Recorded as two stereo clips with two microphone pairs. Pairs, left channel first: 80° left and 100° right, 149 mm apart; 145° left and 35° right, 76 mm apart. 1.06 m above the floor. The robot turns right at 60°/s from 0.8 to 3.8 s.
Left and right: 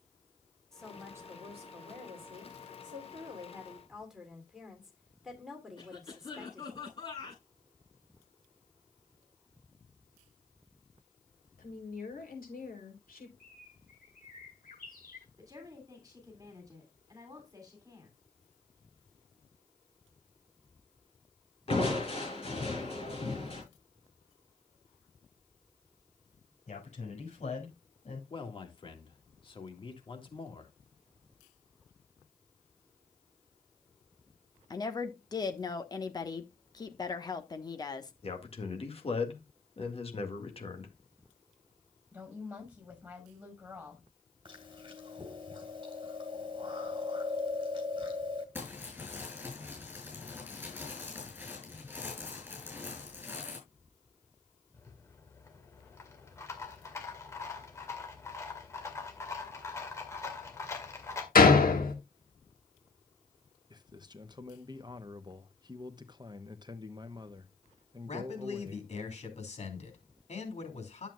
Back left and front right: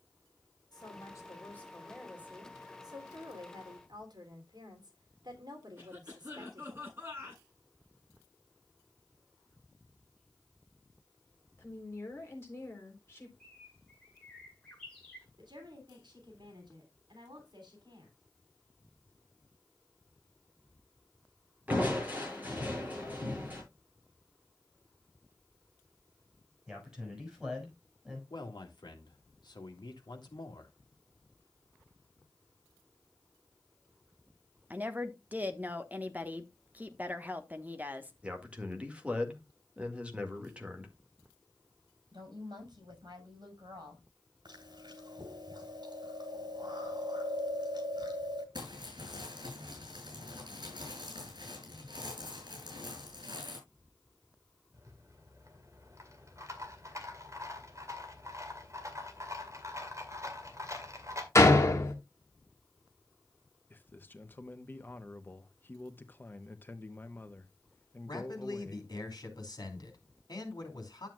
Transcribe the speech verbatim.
So much the worse for wear was he, so clearly had he altered in appearance, that nobody would have suspected him. Coming nearer and nearer, she... But Germany thinks she can manage it, and I won't say she can't. The opportunity fled, and... Well, my friend, so we meet once more. I never did know anybody keep better health than he does. The opportunity fled, and has never returned. Don't you monkey with my Lulu girl. Gentleman be honorable, he will decline attending my mother. And Rapidly go away. The airship ascended, and when it was hot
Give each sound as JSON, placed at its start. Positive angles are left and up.
{"t": 0.7, "sound": "a woman speaking", "azimuth_deg": 170, "distance_m": 3.0}
{"t": 5.8, "sound": "a cough", "azimuth_deg": 25, "distance_m": 10.0}
{"t": 11.6, "sound": "a woman speaking", "azimuth_deg": 85, "distance_m": 3.5}
{"t": 13.4, "sound": "a bird", "azimuth_deg": 65, "distance_m": 4.5}
{"t": 15.4, "sound": "a woman speaking", "azimuth_deg": -35, "distance_m": 3.0}
{"t": 21.7, "sound": "crushing", "azimuth_deg": 30, "distance_m": 6.5}
{"t": 26.7, "sound": "a man speaking", "azimuth_deg": 45, "distance_m": 7.0}
{"t": 28.3, "sound": "a man speaking", "azimuth_deg": 135, "distance_m": 1.9}
{"t": 34.7, "sound": "a woman speaking", "azimuth_deg": 25, "distance_m": 1.2}
{"t": 38.2, "sound": "a man speaking", "azimuth_deg": 35, "distance_m": 1.9}
{"t": 42.1, "sound": "a woman speaking", "azimuth_deg": -20, "distance_m": 5.5}
{"t": 44.5, "sound": "chewing", "azimuth_deg": -45, "distance_m": 2.0}
{"t": 48.5, "sound": "crumpling", "azimuth_deg": -20, "distance_m": 6.5}
{"t": 54.7, "sound": "a rattle", "azimuth_deg": 10, "distance_m": 1.9}
{"t": 61.4, "sound": "a door slam", "azimuth_deg": 95, "distance_m": 1.8}
{"t": 63.7, "sound": "a man speaking", "azimuth_deg": -155, "distance_m": 1.0}
{"t": 68.0, "sound": "a man speaking", "azimuth_deg": 120, "distance_m": 3.0}